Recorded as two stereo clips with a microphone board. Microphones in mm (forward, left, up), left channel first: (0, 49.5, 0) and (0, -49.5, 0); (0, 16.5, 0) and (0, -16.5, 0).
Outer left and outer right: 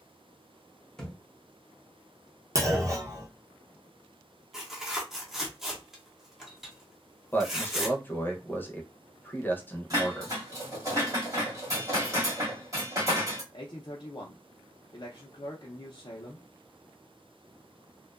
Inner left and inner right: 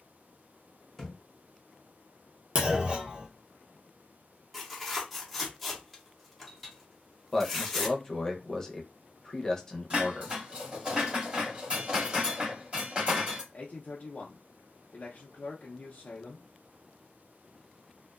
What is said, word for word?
But Mister Lovejoy was a predestined martyr. eighteen thirty-one. Election clerk in New Salem.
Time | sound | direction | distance
1.0 | a thud | 5° left (ahead or behind) | 0.8 m
2.5 | a clunk | 30° right (ahead or behind) | 0.7 m
4.5 | tearing paper | 5° right (ahead or behind) | 0.8 m
7.3 | a man speaking | 20° left (ahead or behind) | 0.7 m
9.9 | dishes clattering | 35° right (ahead or behind) | 1.4 m
13.5 | a man speaking | 50° left (ahead or behind) | 0.5 m